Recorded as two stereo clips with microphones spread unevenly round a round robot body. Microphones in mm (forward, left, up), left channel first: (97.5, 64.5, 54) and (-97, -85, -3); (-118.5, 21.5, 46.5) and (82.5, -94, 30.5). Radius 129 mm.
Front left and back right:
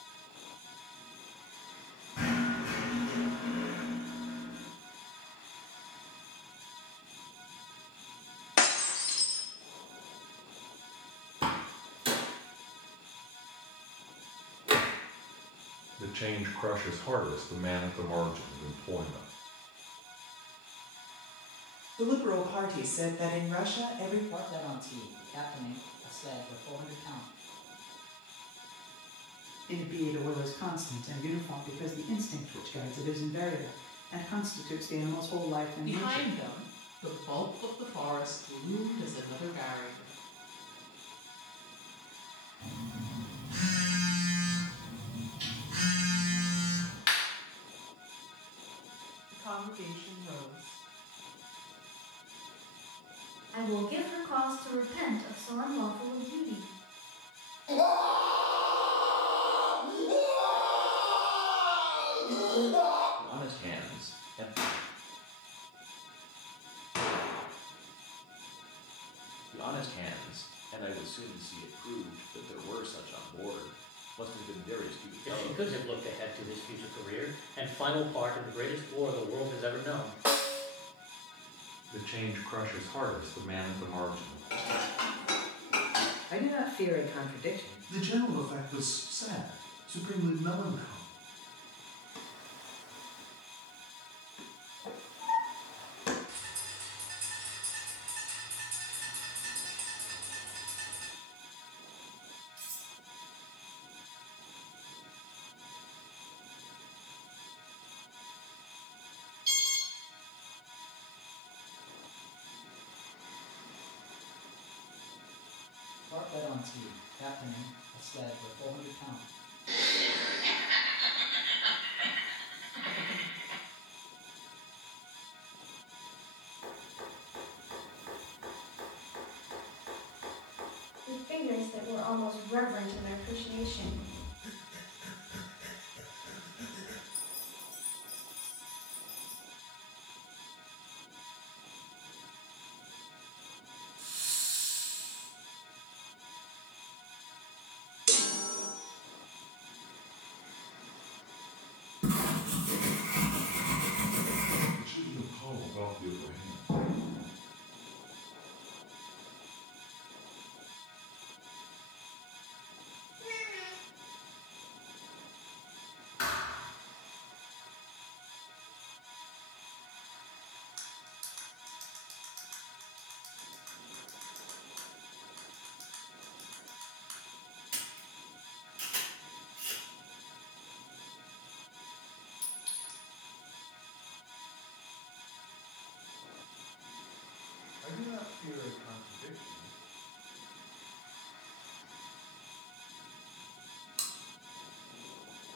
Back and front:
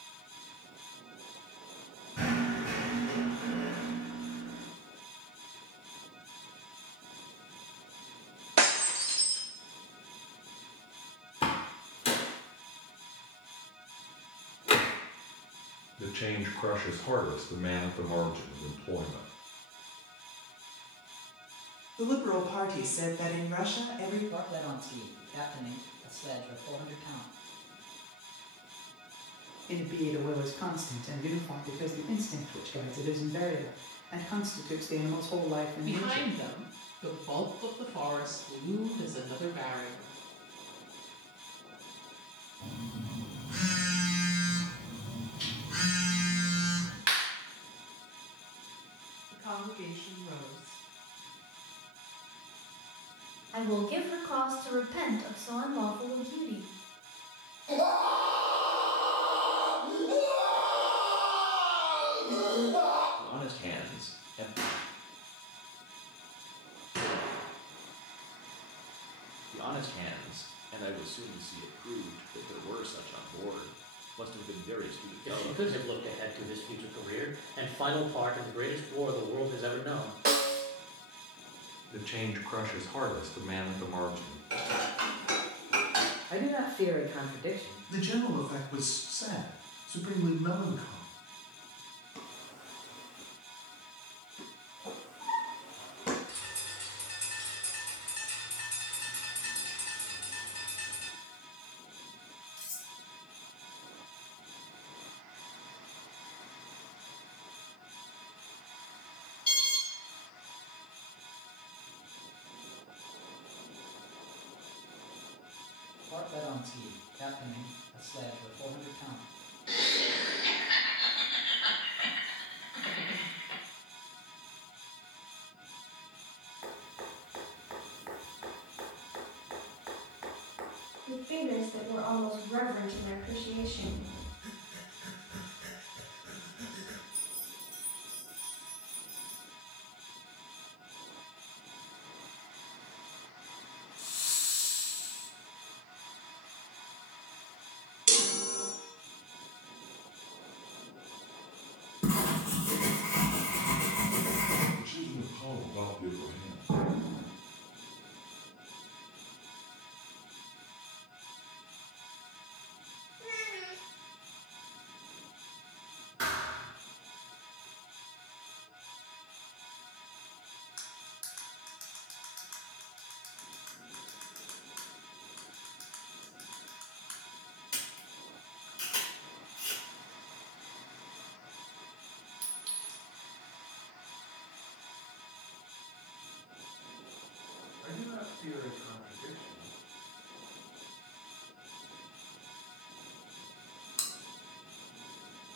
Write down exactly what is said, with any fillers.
The change crushes hardest the man at the margin of employment. The Liberal Party said that in Russia, every... Report that on T V, captaining a sledge of four hundred pounds. In B, the will is constant and uniform because the instinct which guides it is invariable and constitutes the animal's whole life and nature. Behind them, the bulk of the forest loomed as another barrier. The congregation rose. I will give her cause to repent of so unlawful a duty. Honest hands. Empty. The honest hands, and I would soon see it proved that there were such on board, must have been very astute fellows. He could have looked ahead to his future career and final part in the greatest war the world has ever known. The change crushes hardest the man at the margin. I do not fear a contradiction. The general effect was sad, supremely melancholy. Led on T, captaining a sledge of four hundred pounds. With fingers that were almost reverent in their appreciation. I do not fear a contradiction.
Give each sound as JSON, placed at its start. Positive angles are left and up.
{"t": 2.2, "sound": "knocking", "azimuth_deg": 25, "distance_m": 2.5}
{"t": 8.6, "sound": "breaking glass", "azimuth_deg": 10, "distance_m": 1.9}
{"t": 11.4, "sound": "a door slam", "azimuth_deg": -155, "distance_m": 0.8}
{"t": 16.0, "sound": "a man speaking", "azimuth_deg": -175, "distance_m": 0.9}
{"t": 22.0, "sound": "a woman speaking", "azimuth_deg": -165, "distance_m": 1.5}
{"t": 24.3, "sound": "a man speaking", "azimuth_deg": -20, "distance_m": 1.3}
{"t": 29.7, "sound": "a man speaking", "azimuth_deg": 50, "distance_m": 1.5}
{"t": 35.9, "sound": "a woman speaking", "azimuth_deg": 40, "distance_m": 1.8}
{"t": 42.6, "sound": "a phone buzzing", "azimuth_deg": -120, "distance_m": 1.6}
{"t": 47.1, "sound": "a clap", "azimuth_deg": 0, "distance_m": 1.8}
{"t": 49.3, "sound": "a woman speaking", "azimuth_deg": 165, "distance_m": 1.0}
{"t": 53.5, "sound": "a woman speaking", "azimuth_deg": -100, "distance_m": 1.7}
{"t": 57.7, "sound": "a scream", "azimuth_deg": 30, "distance_m": 2.5}
{"t": 63.2, "sound": "a man speaking", "azimuth_deg": -160, "distance_m": 1.0}
{"t": 64.6, "sound": "a gunshot", "azimuth_deg": 25, "distance_m": 0.6}
{"t": 69.5, "sound": "a man speaking", "azimuth_deg": -40, "distance_m": 0.8}
{"t": 75.2, "sound": "a man speaking", "azimuth_deg": -70, "distance_m": 1.0}
{"t": 80.2, "sound": "a snare drum", "azimuth_deg": -70, "distance_m": 1.1}
{"t": 81.9, "sound": "a man speaking", "azimuth_deg": -110, "distance_m": 1.1}
{"t": 84.5, "sound": "dishes clattering", "azimuth_deg": -15, "distance_m": 1.5}
{"t": 86.3, "sound": "a man speaking", "azimuth_deg": 15, "distance_m": 0.8}
{"t": 87.9, "sound": "a man speaking", "azimuth_deg": -170, "distance_m": 1.7}
{"t": 92.2, "sound": "a drawer", "azimuth_deg": 65, "distance_m": 0.8}
{"t": 96.3, "sound": "a bird", "azimuth_deg": -115, "distance_m": 2.0}
{"t": 102.6, "sound": "cutlery clinking", "azimuth_deg": -155, "distance_m": 1.6}
{"t": 109.5, "sound": "an alarm", "azimuth_deg": -120, "distance_m": 2.0}
{"t": 116.1, "sound": "a man speaking", "azimuth_deg": 65, "distance_m": 1.3}
{"t": 119.7, "sound": "laughter", "azimuth_deg": -150, "distance_m": 1.5}
{"t": 126.6, "sound": "dripping", "azimuth_deg": -110, "distance_m": 2.0}
{"t": 131.1, "sound": "a woman speaking", "azimuth_deg": -15, "distance_m": 1.9}
{"t": 132.9, "sound": "running footsteps", "azimuth_deg": 50, "distance_m": 1.2}
{"t": 134.4, "sound": "breathing", "azimuth_deg": -30, "distance_m": 1.0}
{"t": 137.1, "sound": "keys jangling", "azimuth_deg": 30, "distance_m": 2.5}
{"t": 144.0, "sound": "a hiss", "azimuth_deg": 170, "distance_m": 0.9}
{"t": 148.1, "sound": "a chime", "azimuth_deg": -90, "distance_m": 0.8}
{"t": 152.0, "sound": "writing", "azimuth_deg": -130, "distance_m": 1.3}
{"t": 154.8, "sound": "a man speaking", "azimuth_deg": -155, "distance_m": 1.6}
{"t": 156.7, "sound": "an explosion", "azimuth_deg": -30, "distance_m": 0.7}
{"t": 163.2, "sound": "a child speaking", "azimuth_deg": 80, "distance_m": 0.8}
{"t": 166.2, "sound": "a thud", "azimuth_deg": 15, "distance_m": 2.5}
{"t": 170.8, "sound": "cutlery clinking", "azimuth_deg": -110, "distance_m": 2.0}
{"t": 177.7, "sound": "a camera shutter", "azimuth_deg": -140, "distance_m": 1.6}
{"t": 182.4, "sound": "a clink", "azimuth_deg": -40, "distance_m": 1.5}
{"t": 187.8, "sound": "a man speaking", "azimuth_deg": -45, "distance_m": 1.5}
{"t": 194.0, "sound": "chewing", "azimuth_deg": -135, "distance_m": 0.8}